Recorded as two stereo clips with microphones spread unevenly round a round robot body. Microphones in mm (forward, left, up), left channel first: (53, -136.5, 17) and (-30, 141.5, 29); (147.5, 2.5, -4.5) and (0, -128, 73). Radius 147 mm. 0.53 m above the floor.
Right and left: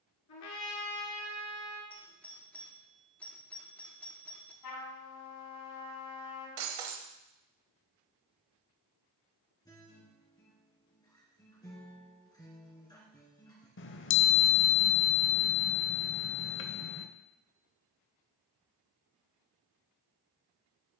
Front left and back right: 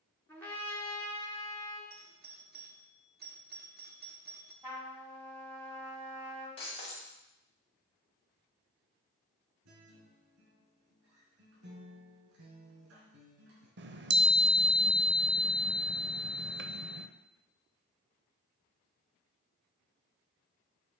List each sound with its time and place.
0.3 s a trumpet: 40° right, 2.5 m
1.9 s a doorbell: 145° right, 1.1 m
4.6 s a trumpet: 60° right, 5 m
6.6 s breaking glass: 110° left, 1.2 m
9.7 s a guitar: 150° right, 3 m
13.8 s a chime: 125° right, 0.5 m